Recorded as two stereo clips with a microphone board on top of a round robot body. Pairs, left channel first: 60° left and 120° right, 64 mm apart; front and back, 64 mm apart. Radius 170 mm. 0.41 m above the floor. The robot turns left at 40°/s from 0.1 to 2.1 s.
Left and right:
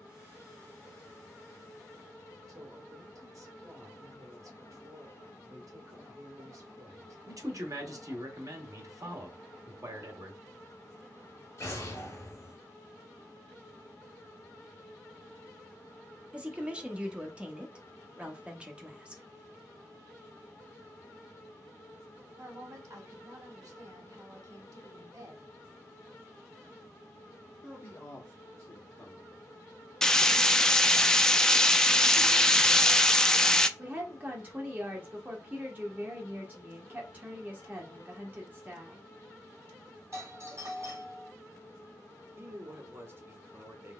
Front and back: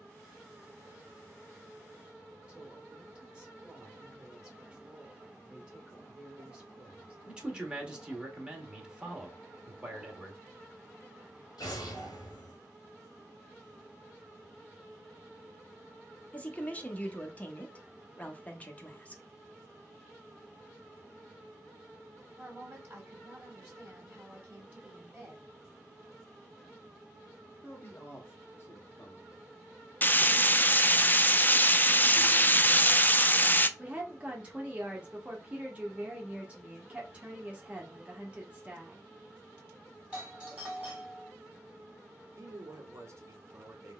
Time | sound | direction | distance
2.5 | a woman speaking | 110° right | 1.9 m
7.3 | a man speaking | 105° right | 1.6 m
11.6 | an explosion | 15° left | 1.7 m
16.3 | a woman speaking | 55° right | 1.1 m
22.4 | a woman speaking | 120° right | 2 m
27.6 | a man speaking | 25° left | 1.3 m
30.0 | frying | 10° right | 0.6 m
33.8 | a woman speaking | 135° right | 1.2 m
40.1 | a doorbell | 110° right | 2.5 m
42.4 | a man speaking | 155° right | 1.9 m